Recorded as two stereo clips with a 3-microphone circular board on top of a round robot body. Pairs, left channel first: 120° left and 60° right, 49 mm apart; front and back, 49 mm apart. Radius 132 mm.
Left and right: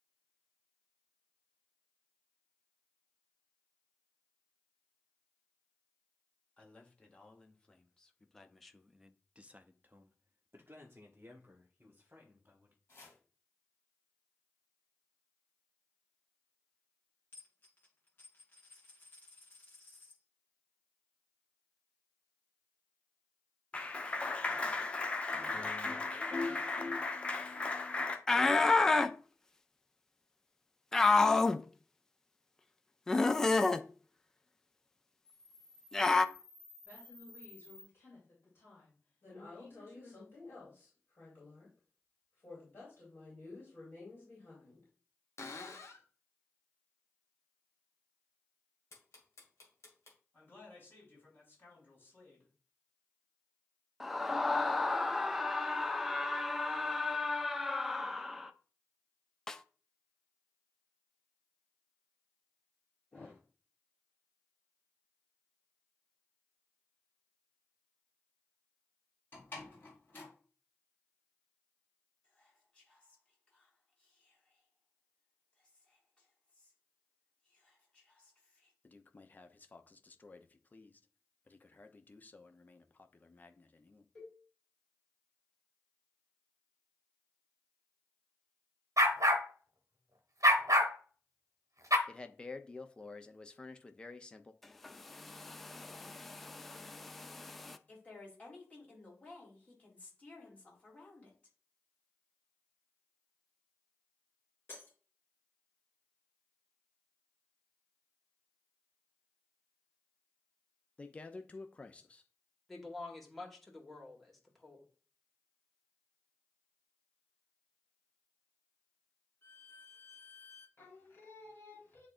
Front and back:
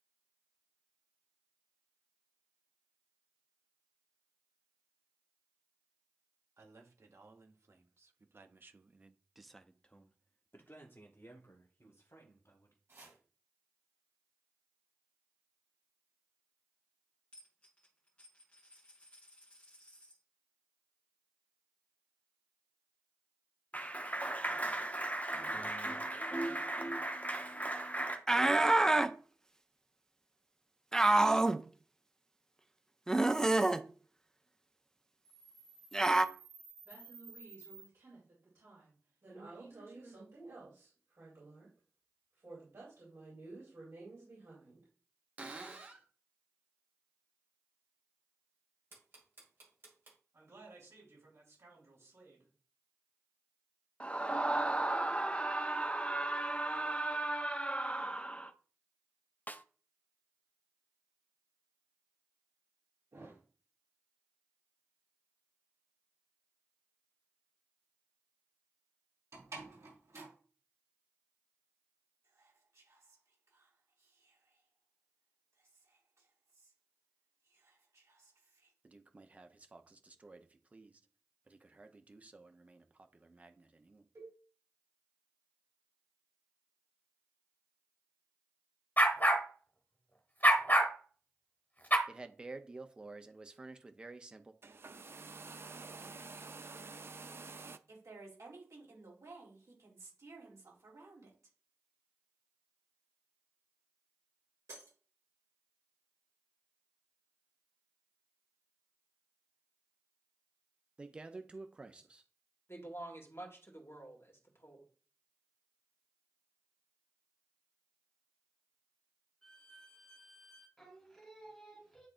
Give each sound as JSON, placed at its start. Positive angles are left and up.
{"t": 6.6, "sound": "a man speaking", "azimuth_deg": -175, "distance_m": 1.8}
{"t": 12.9, "sound": "chopping", "azimuth_deg": 150, "distance_m": 3.5}
{"t": 17.3, "sound": "a dropped coin", "azimuth_deg": 65, "distance_m": 2.0}
{"t": 23.7, "sound": "a clap", "azimuth_deg": 55, "distance_m": 0.9}
{"t": 28.3, "sound": "a shout", "azimuth_deg": 60, "distance_m": 0.7}
{"t": 35.2, "sound": "a camera shutter", "azimuth_deg": -170, "distance_m": 0.7}
{"t": 36.9, "sound": "a woman speaking", "azimuth_deg": 155, "distance_m": 3.5}
{"t": 39.2, "sound": "a woman speaking", "azimuth_deg": 160, "distance_m": 4.0}
{"t": 45.4, "sound": "a cupboard door", "azimuth_deg": 120, "distance_m": 1.2}
{"t": 48.9, "sound": "ticking", "azimuth_deg": 135, "distance_m": 2.0}
{"t": 50.3, "sound": "a man speaking", "azimuth_deg": 165, "distance_m": 5.0}
{"t": 54.0, "sound": "a scream", "azimuth_deg": 20, "distance_m": 0.7}
{"t": 59.5, "sound": "a snare drum", "azimuth_deg": 45, "distance_m": 0.6}
{"t": 63.1, "sound": "a thud", "azimuth_deg": 180, "distance_m": 5.0}
{"t": 69.3, "sound": "a door slam", "azimuth_deg": 170, "distance_m": 5.0}
{"t": 72.2, "sound": "whispering", "azimuth_deg": -175, "distance_m": 3.0}
{"t": 78.8, "sound": "a man speaking", "azimuth_deg": 140, "distance_m": 0.9}
{"t": 84.2, "sound": "a cowbell", "azimuth_deg": -170, "distance_m": 4.5}
{"t": 89.0, "sound": "a dog barking", "azimuth_deg": -55, "distance_m": 0.9}
{"t": 92.1, "sound": "a man speaking", "azimuth_deg": 145, "distance_m": 0.9}
{"t": 94.6, "sound": "a hair dryer", "azimuth_deg": -155, "distance_m": 0.5}
{"t": 97.9, "sound": "a woman speaking", "azimuth_deg": 180, "distance_m": 3.5}
{"t": 104.7, "sound": "breaking glass", "azimuth_deg": 160, "distance_m": 4.0}
{"t": 111.0, "sound": "a man speaking", "azimuth_deg": 140, "distance_m": 0.7}
{"t": 112.7, "sound": "a woman speaking", "azimuth_deg": 30, "distance_m": 1.9}
{"t": 119.4, "sound": "a violin", "azimuth_deg": 80, "distance_m": 1.1}
{"t": 120.8, "sound": "singing", "azimuth_deg": 85, "distance_m": 2.5}